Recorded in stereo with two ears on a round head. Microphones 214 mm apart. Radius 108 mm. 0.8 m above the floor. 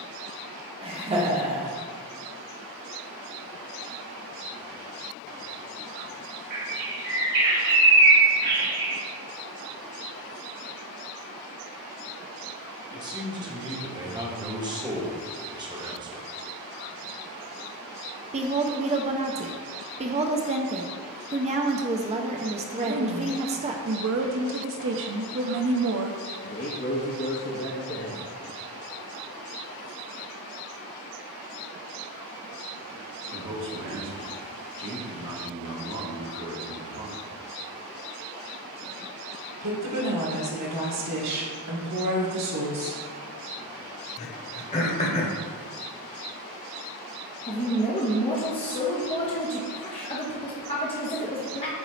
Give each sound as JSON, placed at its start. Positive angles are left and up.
{"t": 0.8, "sound": "laughter", "side_deg": -25, "distance_m": 1.2}
{"t": 6.5, "sound": "a bird", "side_deg": -85, "distance_m": 2.5}
{"t": 12.9, "sound": "a man speaking", "side_deg": -15, "distance_m": 1.2}
{"t": 18.3, "sound": "a woman speaking", "side_deg": -25, "distance_m": 0.6}
{"t": 22.8, "sound": "a woman speaking", "side_deg": -50, "distance_m": 0.7}
{"t": 26.4, "sound": "a man speaking", "side_deg": 35, "distance_m": 0.8}
{"t": 33.3, "sound": "a man speaking", "side_deg": -50, "distance_m": 1.5}
{"t": 39.6, "sound": "a woman speaking", "side_deg": -70, "distance_m": 1.8}
{"t": 44.2, "sound": "throat clearing", "side_deg": 25, "distance_m": 0.8}
{"t": 47.5, "sound": "a woman speaking", "side_deg": 25, "distance_m": 0.8}